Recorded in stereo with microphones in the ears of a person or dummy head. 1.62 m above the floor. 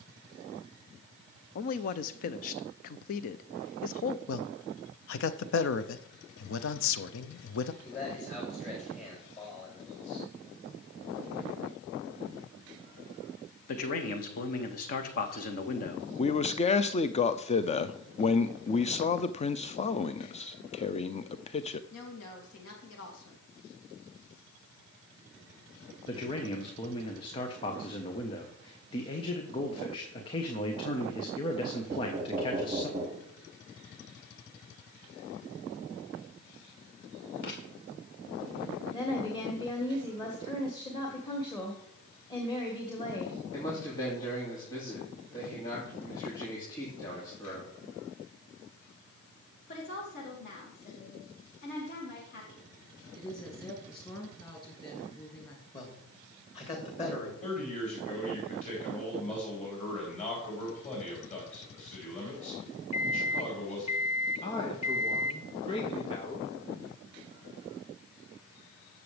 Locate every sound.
1.6 s a man speaking: 50° left (ahead or behind), 0.5 m
4.3 s a man speaking: 70° left (ahead or behind), 0.7 m
7.8 s a man speaking: 45° left (ahead or behind), 6.5 m
13.7 s a man speaking: 55° left (ahead or behind), 1.3 m
16.2 s a man speaking: 35° left (ahead or behind), 0.5 m
21.9 s a woman speaking: 85° left, 3 m
26.1 s a man speaking: 30° left (ahead or behind), 1.2 m
31.9 s knocking: 35° right (ahead or behind), 5 m
37.4 s writing: 60° left (ahead or behind), 2 m
38.9 s a woman speaking: 25° left (ahead or behind), 1.5 m
43.5 s a man speaking: 25° left (ahead or behind), 2.5 m
49.7 s a woman speaking: 60° left (ahead or behind), 2.5 m
53.1 s a woman speaking: 20° left (ahead or behind), 2.5 m
55.7 s a man speaking: 35° left (ahead or behind), 3 m
57.4 s a man speaking: 40° left (ahead or behind), 6 m
62.9 s a microwave: 40° left (ahead or behind), 0.8 m
64.4 s a man speaking: 35° left (ahead or behind), 1.9 m